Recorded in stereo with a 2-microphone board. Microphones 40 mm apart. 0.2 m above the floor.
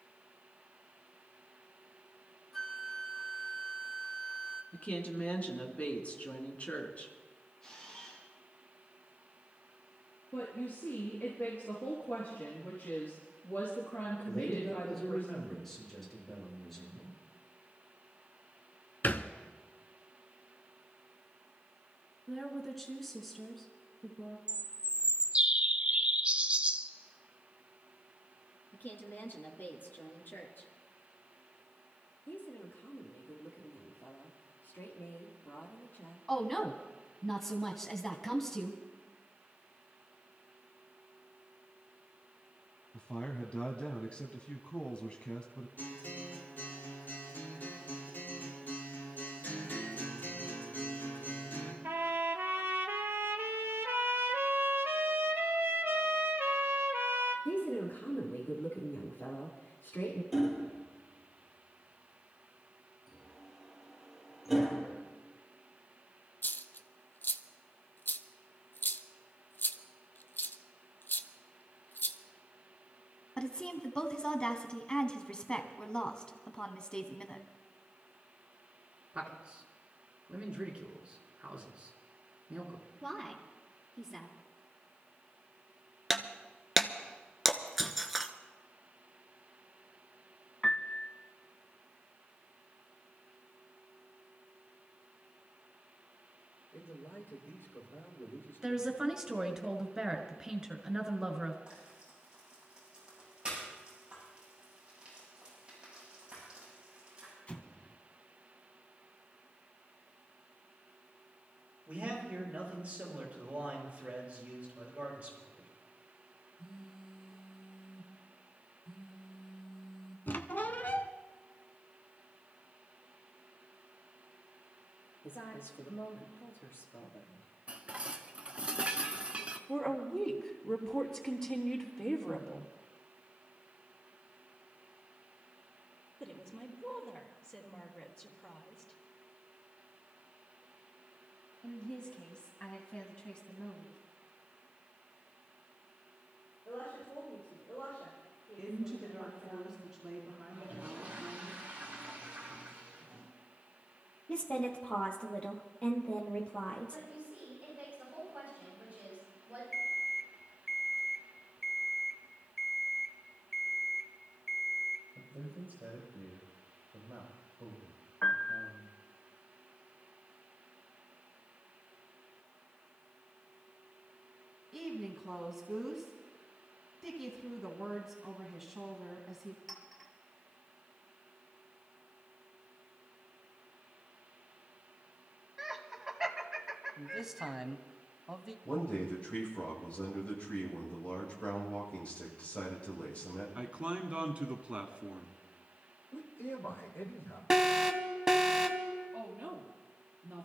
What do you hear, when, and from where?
2.5 s a flute: 5° left (ahead or behind), 1.6 m
4.7 s a woman speaking: 35° left (ahead or behind), 2.5 m
7.6 s a camera shutter: 10° left (ahead or behind), 4.5 m
10.3 s a woman speaking: 50° left (ahead or behind), 3.5 m
14.3 s a man speaking: 5° left (ahead or behind), 9.5 m
19.0 s a thud: 55° left (ahead or behind), 1.0 m
22.3 s a woman speaking: 5° left (ahead or behind), 2.5 m
24.5 s a bird: 30° right (ahead or behind), 0.5 m
28.7 s a woman speaking: 60° left (ahead or behind), 3 m
32.3 s a woman speaking: 55° left (ahead or behind), 4 m
36.3 s a woman speaking: 10° left (ahead or behind), 1.4 m
42.9 s a man speaking: 30° left (ahead or behind), 1.1 m
45.8 s a guitar: 50° left (ahead or behind), 6 m
51.8 s a trumpet: 75° right (ahead or behind), 1.2 m
57.5 s a woman speaking: 60° left (ahead or behind), 4 m
60.3 s hammering: 5° right (ahead or behind), 2 m
66.4 s a dropped coin: 60° left (ahead or behind), 0.6 m
73.4 s a woman speaking: 25° left (ahead or behind), 1.2 m
79.1 s a man speaking: 30° right (ahead or behind), 3 m
83.0 s a woman speaking: 15° left (ahead or behind), 2.5 m
86.1 s breaking glass: centre (ahead or behind), 1.1 m
90.6 s a piano: 15° left (ahead or behind), 0.9 m
96.7 s a man speaking: 65° left (ahead or behind), 6.5 m
98.6 s a woman speaking: 15° right (ahead or behind), 2 m
101.7 s frying: 25° right (ahead or behind), 9.5 m
107.5 s an explosion: 35° left (ahead or behind), 1.2 m
111.9 s a man speaking: 35° right (ahead or behind), 5.5 m
116.6 s a phone buzzing: centre (ahead or behind), 1.8 m
120.3 s a squeak: 55° left (ahead or behind), 0.9 m
125.2 s a woman speaking: 75° left (ahead or behind), 4.5 m
127.7 s dishes clattering: 30° right (ahead or behind), 1.4 m
129.7 s a woman speaking: 20° left (ahead or behind), 3.5 m
136.2 s a woman speaking: 30° left (ahead or behind), 3.5 m
141.6 s a woman speaking: 25° left (ahead or behind), 1.7 m
146.7 s a woman speaking: 35° left (ahead or behind), 5.5 m
148.6 s a woman speaking: 15° right (ahead or behind), 3 m
150.5 s a toilet flushing: 45° right (ahead or behind), 5 m
154.3 s a woman speaking: 30° left (ahead or behind), 4 m
156.9 s a woman speaking: 35° right (ahead or behind), 9.5 m
159.7 s an alarm clock: 5° left (ahead or behind), 0.9 m
165.2 s a man speaking: 50° right (ahead or behind), 8.5 m
168.2 s a piano: 35° left (ahead or behind), 3 m
174.7 s a woman speaking: 10° right (ahead or behind), 1.8 m
179.7 s a clink: centre (ahead or behind), 2.5 m
185.6 s laughter: 10° right (ahead or behind), 1.0 m
187.0 s a man speaking: 10° right (ahead or behind), 1.0 m
188.7 s a man speaking: 30° left (ahead or behind), 7.5 m
193.6 s a man speaking: 35° right (ahead or behind), 1.5 m
196.1 s a man speaking: 70° left (ahead or behind), 6 m
197.5 s an alarm: 15° right (ahead or behind), 1.2 m
199.1 s a woman speaking: 45° right (ahead or behind), 4 m